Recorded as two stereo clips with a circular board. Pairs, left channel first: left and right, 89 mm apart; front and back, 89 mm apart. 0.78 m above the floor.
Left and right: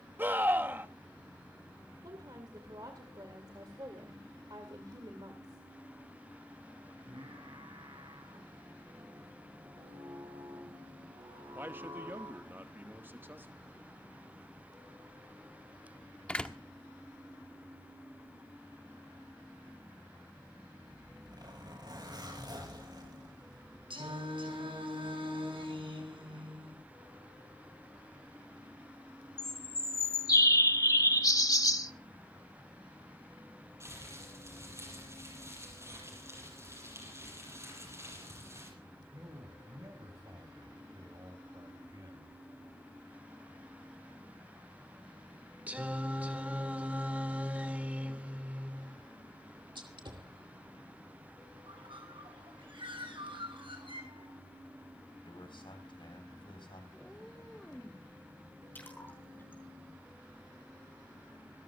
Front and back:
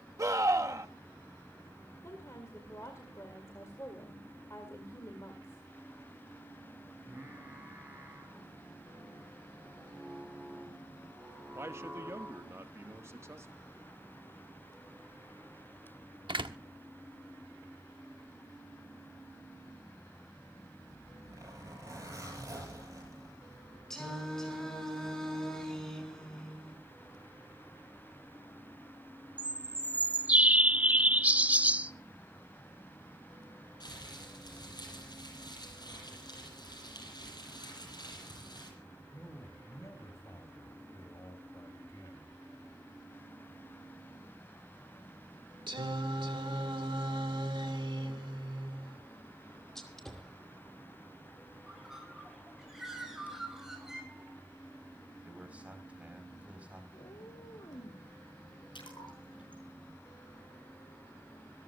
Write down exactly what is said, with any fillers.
Sometimes the pelagic birds are swollen, as in human mice. Why should the younger not be more successful? Time. The word sucked, man. It feels something.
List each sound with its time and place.
0.2 s a scream: 145° right, 1.1 m
2.0 s a woman speaking: 50° right, 2 m
7.0 s singing: 105° right, 6.5 m
11.6 s a man speaking: 140° right, 1.1 m
16.3 s a door slam: 170° left, 1.0 m
20.9 s a zipper: 125° right, 9 m
23.9 s singing: 80° right, 5.5 m
29.4 s a bird: 115° left, 0.6 m
33.8 s crumpling: 30° right, 7 m
39.1 s a man speaking: 50° right, 5 m
45.7 s singing: 160° right, 1.6 m
49.8 s a gunshot: 85° right, 2.5 m
51.6 s a bird: 95° right, 5 m
55.2 s a man speaking: 110° left, 3.5 m
56.9 s a cat meowing: 10° left, 4.5 m
58.8 s a splash: 25° left, 6 m